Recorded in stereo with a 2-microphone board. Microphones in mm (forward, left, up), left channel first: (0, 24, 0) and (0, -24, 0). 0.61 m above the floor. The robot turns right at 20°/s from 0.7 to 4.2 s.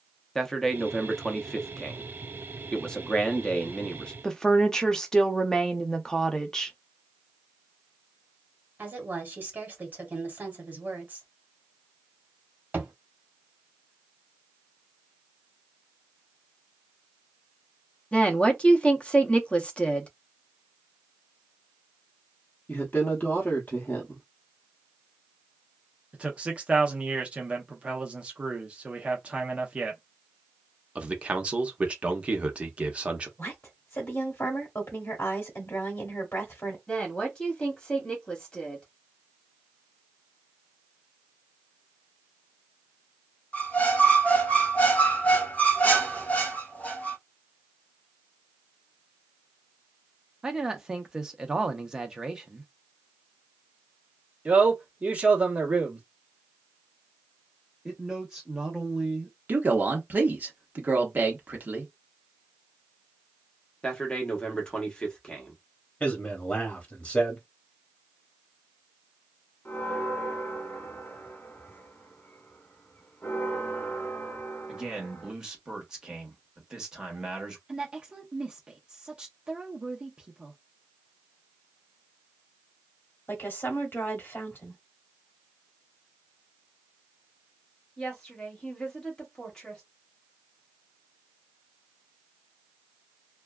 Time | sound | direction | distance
0.3 | a man speaking | 10° left (ahead or behind) | 0.6 m
4.2 | a woman speaking | 15° left (ahead or behind) | 0.6 m
8.8 | a woman speaking | 40° right (ahead or behind) | 1.3 m
12.7 | a thud | 45° right (ahead or behind) | 1.4 m
18.1 | a woman speaking | 25° left (ahead or behind) | 0.6 m
22.7 | a woman speaking | 35° left (ahead or behind) | 0.7 m
26.1 | a man speaking | 25° right (ahead or behind) | 0.6 m
30.9 | a man speaking | 25° right (ahead or behind) | 0.7 m
33.4 | a woman speaking | 45° left (ahead or behind) | 1.0 m
36.9 | a woman speaking | 20° left (ahead or behind) | 0.9 m
43.5 | a squeak | 35° left (ahead or behind) | 1.0 m
50.4 | a man speaking | 15° right (ahead or behind) | 0.6 m
54.5 | a man speaking | 30° right (ahead or behind) | 1.1 m
57.9 | a man speaking | 10° right (ahead or behind) | 0.9 m
59.5 | a man speaking | 40° right (ahead or behind) | 1.0 m
63.8 | a man speaking | 20° left (ahead or behind) | 1.0 m
66.0 | a man speaking | 30° left (ahead or behind) | 1.0 m
69.7 | a bell | 55° left (ahead or behind) | 0.7 m
74.7 | a man speaking | 15° right (ahead or behind) | 1.2 m
77.7 | a woman speaking | 20° right (ahead or behind) | 0.8 m
83.3 | a woman speaking | 50° left (ahead or behind) | 1.0 m
88.0 | a woman speaking | 15° left (ahead or behind) | 1.1 m